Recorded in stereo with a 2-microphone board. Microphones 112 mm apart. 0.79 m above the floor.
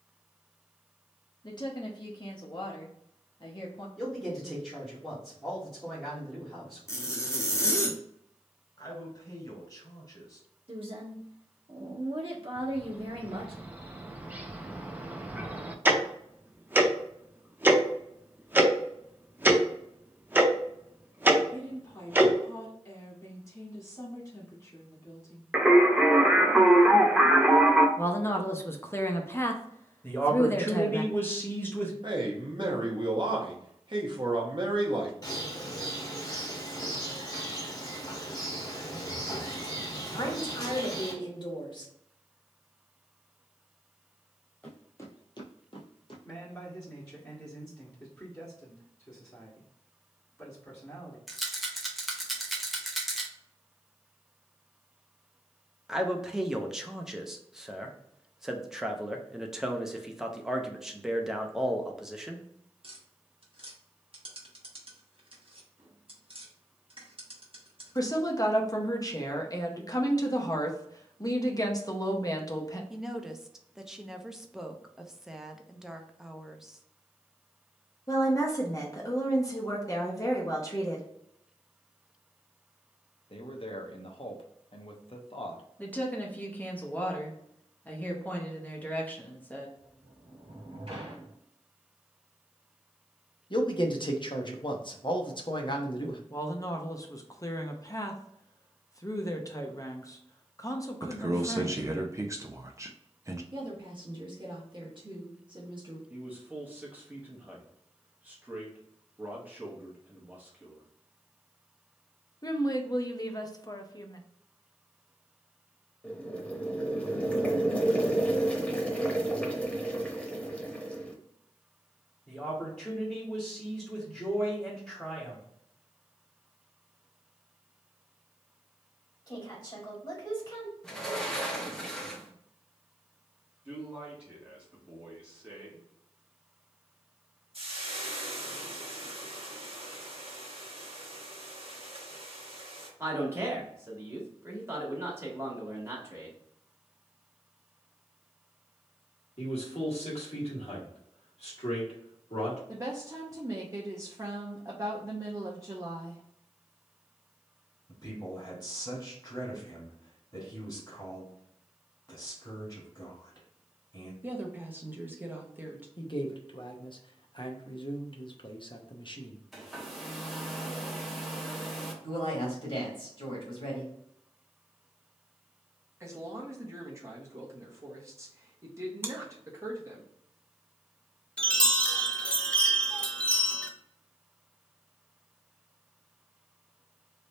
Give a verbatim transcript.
They took in a few cans of water. I hear point. You'll begin to take charge at once of all that's going on in the new house. I will pay your charges. Susan, would it bother you very much? Heating pipe and hot air maintained a summer temperature in the building. While the Nautilus was clearing a path, the opportunity was seized with, hey, merry will I, hey, for a merry life. I'm tired of being indoors. Man by his nature and his instinct is predestined to society, but his personality. I will pay your charges, sir, said the traveler, in a tone as if he thought the argument should bear down all opposition. Priscilla got up from her chair and, coming to the hearth, leaned against the low mantel. Pen- he noticed that she never spoke of sad and dark hours. Well, I must admit, the Ullerans who work there are very well treated. They were there in the hope and with the thought. They took in a few cans of water. I hear pointed in their direction and said, You'll begin to take charge at once of all that's going on in the new house. While the Nautilus was clearing a path through their tight ranks, Consul But the girl said she had her peaks to watch. And the other passengers get off there too, said Mister He was full six feet in height, straight, broad-shouldered, and muscular. Grimwood, will you leave us for a few minutes? The opportunity was seized with joy and triumph. K-Cat chuckled. Look who's come. Delighted, as the boys say. I don't care, said the youth, for he thought it would not take long to learn that trade. He was full six feet in height, straight, broad. The best time to make it is from about the middle of July. The people had such dread of him that he was called the Scourge of God. And the other passengers get off there. He gave it to Agnes and resumed his place at the machine. Who will I ask to dance? George was ready. As long as the German tribes dwelt in their forests, it did not occur to them.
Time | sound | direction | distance
1.4 | a woman speaking | 40° left (ahead or behind) | 0.7 m
4.0 | a man speaking | 5° left (ahead or behind) | 1.3 m
6.9 | a zipper | 25° left (ahead or behind) | 0.7 m
8.8 | a man speaking | 40° left (ahead or behind) | 1.8 m
10.7 | a woman speaking | 55° right (ahead or behind) | 1.2 m
12.6 | a bird | 15° right (ahead or behind) | 0.5 m
15.8 | ticking | 20° right (ahead or behind) | 0.5 m
21.5 | a woman speaking | 30° left (ahead or behind) | 1.8 m
25.5 | singing | 10° right (ahead or behind) | 0.7 m
28.0 | a man speaking | 20° left (ahead or behind) | 0.6 m
30.0 | a man speaking | 20° left (ahead or behind) | 1.0 m
32.0 | a man speaking | 45° right (ahead or behind) | 1.0 m
35.2 | a bird | 35° left (ahead or behind) | 2 m
40.1 | a woman speaking | 40° left (ahead or behind) | 1.2 m
44.6 | footsteps | 15° left (ahead or behind) | 1.5 m
46.2 | a man speaking | 25° left (ahead or behind) | 1.2 m
51.3 | a rattle | centre (ahead or behind) | 0.8 m
55.9 | a man speaking | 5° right (ahead or behind) | 0.6 m
62.8 | tapping | 50° right (ahead or behind) | 1.1 m
68.0 | a woman speaking | 30° left (ahead or behind) | 0.7 m
72.9 | a woman speaking | 5° right (ahead or behind) | 0.5 m
78.1 | a woman speaking | 30° left (ahead or behind) | 0.7 m
83.3 | a man speaking | 55° left (ahead or behind) | 0.8 m
85.8 | a woman speaking | 15° left (ahead or behind) | 0.9 m
89.8 | a sliding door | 55° right (ahead or behind) | 1.6 m
93.5 | a man speaking | 45° left (ahead or behind) | 0.7 m
96.3 | a man speaking | 30° left (ahead or behind) | 0.6 m
101.0 | a man speaking | 25° right (ahead or behind) | 0.6 m
103.5 | a woman speaking | 45° right (ahead or behind) | 1.5 m
106.1 | a man speaking | 15° right (ahead or behind) | 1.0 m
112.4 | a woman speaking | 35° left (ahead or behind) | 0.6 m
116.0 | boiling | 10° left (ahead or behind) | 0.8 m
122.3 | a man speaking | 15° left (ahead or behind) | 1.3 m
129.3 | a woman speaking | 40° left (ahead or behind) | 2.0 m
130.8 | a sliding door | 5° left (ahead or behind) | 0.8 m
133.7 | a man speaking | 10° right (ahead or behind) | 1.0 m
137.5 | frying | 55° right (ahead or behind) | 1.0 m
143.0 | a man speaking | 20° right (ahead or behind) | 1.2 m
149.4 | a man speaking | 65° left (ahead or behind) | 1.5 m
152.7 | a woman speaking | 30° right (ahead or behind) | 0.6 m
157.9 | a man speaking | 40° left (ahead or behind) | 2 m
164.2 | a woman speaking | 15° right (ahead or behind) | 0.8 m
166.0 | a man speaking | 45° left (ahead or behind) | 0.7 m
169.5 | a hair dryer | centre (ahead or behind) | 0.9 m
172.0 | a woman speaking | 55° left (ahead or behind) | 1.4 m
176.0 | a man speaking | 25° right (ahead or behind) | 1.1 m
179.0 | chewing | 20° right (ahead or behind) | 0.6 m
181.4 | a chime | 10° left (ahead or behind) | 0.6 m